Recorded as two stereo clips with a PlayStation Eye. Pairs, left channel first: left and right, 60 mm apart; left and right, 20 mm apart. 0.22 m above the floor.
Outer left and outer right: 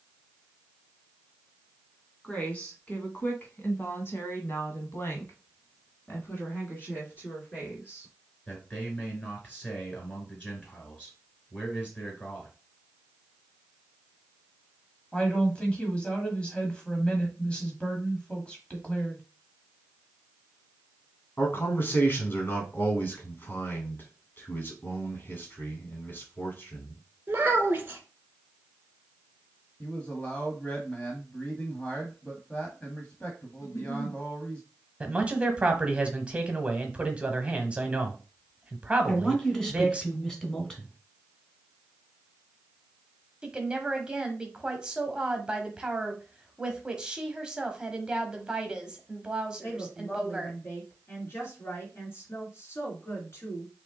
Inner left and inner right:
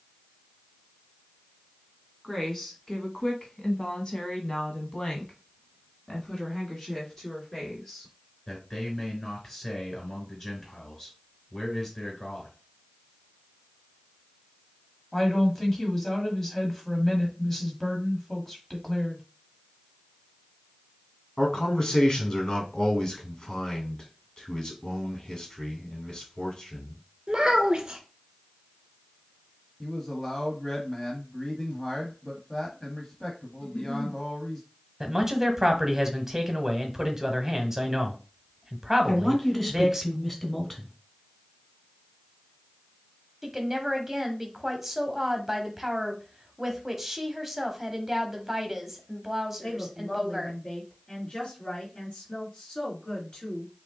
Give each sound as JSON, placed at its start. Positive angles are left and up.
{"t": 2.2, "sound": "a woman speaking", "side_deg": 20, "distance_m": 1.9}
{"t": 8.5, "sound": "a man speaking", "side_deg": 25, "distance_m": 3.0}
{"t": 15.1, "sound": "a woman speaking", "side_deg": 20, "distance_m": 1.4}
{"t": 21.4, "sound": "a man speaking", "side_deg": 35, "distance_m": 2.0}
{"t": 27.3, "sound": "a child speaking", "side_deg": -35, "distance_m": 1.4}
{"t": 29.8, "sound": "a man speaking", "side_deg": 25, "distance_m": 1.2}
{"t": 33.6, "sound": "a giggle", "side_deg": 50, "distance_m": 2.5}
{"t": 35.0, "sound": "a man speaking", "side_deg": -20, "distance_m": 1.0}
{"t": 39.1, "sound": "a man speaking", "side_deg": 10, "distance_m": 1.9}
{"t": 43.4, "sound": "a woman speaking", "side_deg": -15, "distance_m": 1.0}
{"t": 49.6, "sound": "a woman speaking", "side_deg": 50, "distance_m": 3.0}